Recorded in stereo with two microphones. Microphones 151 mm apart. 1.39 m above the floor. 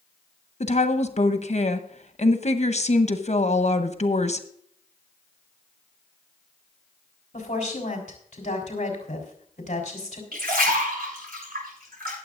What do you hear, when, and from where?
0.6 s a woman speaking: 50° left (ahead or behind), 0.8 m
7.3 s a woman speaking: 55° left (ahead or behind), 4 m
10.3 s a splash: 80° right, 6.5 m